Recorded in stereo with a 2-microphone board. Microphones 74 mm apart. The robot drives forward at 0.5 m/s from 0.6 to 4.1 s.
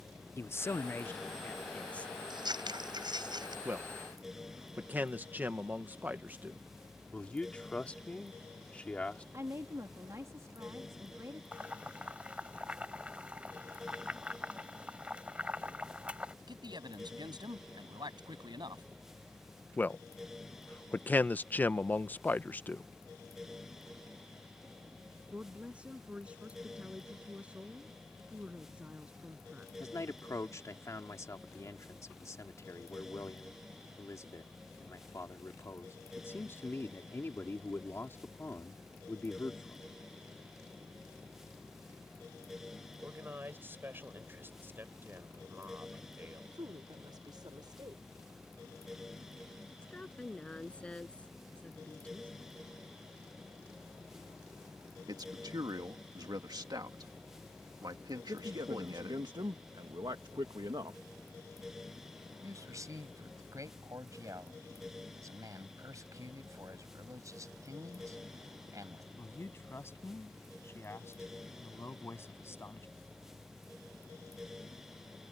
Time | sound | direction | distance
0.4 | a man speaking | 35° left (ahead or behind) | ?
2.3 | scissors | 80° right | ?
3.6 | a man speaking | 30° right (ahead or behind) | ?
7.1 | a man speaking | 15° left (ahead or behind) | ?
9.3 | a woman speaking | 40° right (ahead or behind) | ?
11.5 | boiling | 15° right (ahead or behind) | ?
16.5 | a man speaking | 80° right | ?
19.8 | a man speaking | 25° left (ahead or behind) | ?
25.3 | a woman speaking | 15° right (ahead or behind) | ?
29.8 | a man speaking | 45° left (ahead or behind) | ?
36.2 | a man speaking | 30° left (ahead or behind) | ?
43.0 | a man speaking | 30° right (ahead or behind) | ?
46.5 | a woman speaking | 75° right (ahead or behind) | ?
49.8 | a woman speaking | 15° left (ahead or behind) | ?
55.1 | a man speaking | 70° right (ahead or behind) | ?
58.3 | a man speaking | 80° right | ?
62.4 | a man speaking | 45° right (ahead or behind) | ?
69.2 | a man speaking | 35° left (ahead or behind) | ?